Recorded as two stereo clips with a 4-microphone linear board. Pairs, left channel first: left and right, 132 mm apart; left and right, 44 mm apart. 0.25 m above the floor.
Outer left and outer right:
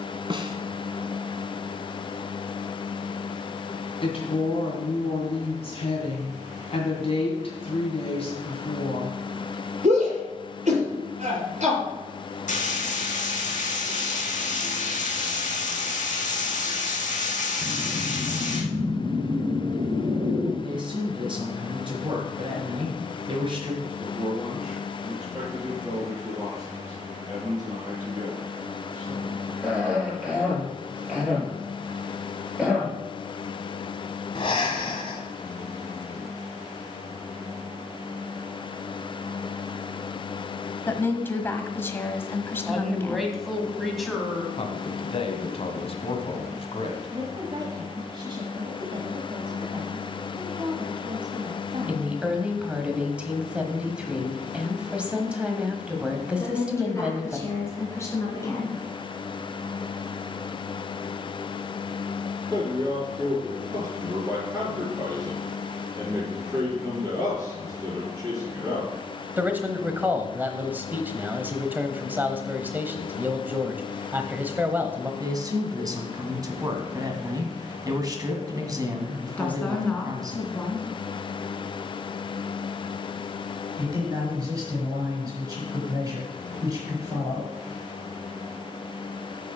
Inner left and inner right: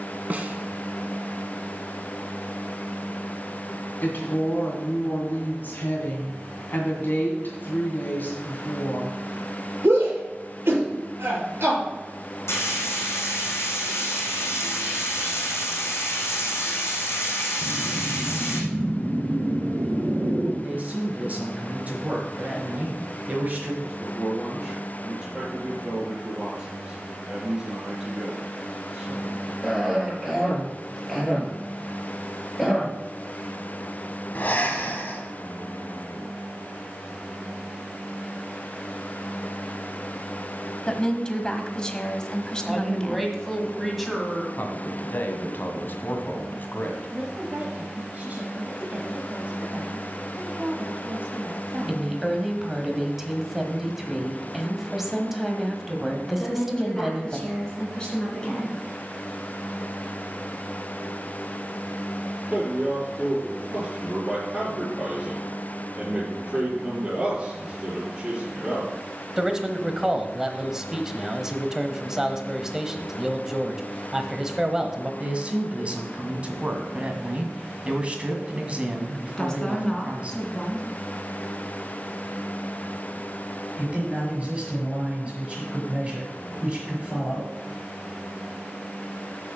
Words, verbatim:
It's for New Orleans heading and a date three days before. uh, oh. They assumed this on coming to work that night. They were strict. Before lunch, we expected to fill the velocities, Evans and I together. So, uh, Adam, Adam, Adam. But Min drew back the chairs and pushed them up again. Ungrateful creature. How could they tell this fourfold script? In the early part of eighteen seventy-three, and for some time afterward, the but system invented by... chairs and pushed them up again. But we ought to approach the customer by advertising and make them trade them to us instead of chasing it out. The Richmond recalled that little speech now as he returned from Salisbury Station to the Old George after his farewell to what they assumed this on coming to work, but at night they were stripped and examined. Does that not surprise you? It did not exist in lines which you could measure, which you could follow.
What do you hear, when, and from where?
0.3 s a snare drum: 35° right (ahead or behind), 1.1 m
4.0 s a woman speaking: 45° left (ahead or behind), 2.5 m
9.8 s a shout: 65° right (ahead or behind), 5.5 m
12.5 s frying: 75° left (ahead or behind), 2.5 m
17.6 s a whoosh: 75° right (ahead or behind), 3.5 m
20.6 s a man speaking: 40° right (ahead or behind), 3.5 m
23.8 s a man speaking: 25° right (ahead or behind), 4 m
29.6 s a cough: 10° right (ahead or behind), 4.5 m
34.4 s breathing: 40° left (ahead or behind), 1.5 m
40.9 s a woman speaking: 15° left (ahead or behind), 1.2 m
42.7 s a woman speaking: centre (ahead or behind), 1.9 m
44.6 s a man speaking: 45° left (ahead or behind), 1.5 m
47.1 s a woman speaking: 40° right (ahead or behind), 1.3 m
51.9 s a woman speaking: 10° right (ahead or behind), 1.5 m
56.4 s a woman speaking: 20° left (ahead or behind), 2 m
62.5 s a man speaking: 20° right (ahead or behind), 4.5 m
69.4 s a man speaking: 15° right (ahead or behind), 0.9 m
75.2 s a man speaking: 30° right (ahead or behind), 1.8 m
79.4 s a woman speaking: 10° left (ahead or behind), 2.5 m
83.8 s a man speaking: 25° right (ahead or behind), 5 m